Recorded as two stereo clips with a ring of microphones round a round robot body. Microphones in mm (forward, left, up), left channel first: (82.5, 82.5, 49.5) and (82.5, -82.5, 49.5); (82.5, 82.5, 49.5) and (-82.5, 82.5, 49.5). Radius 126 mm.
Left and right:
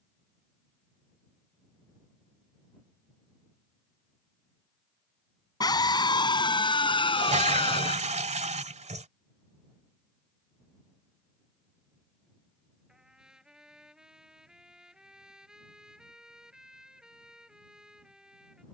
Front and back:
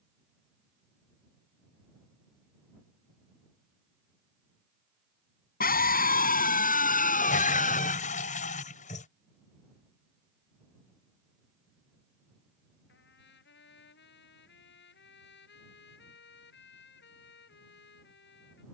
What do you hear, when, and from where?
5.6 s a scream: 25° left; by 8.0 s 35° left
7.2 s a toilet flushing: 45° right
12.9 s a trumpet: 5° right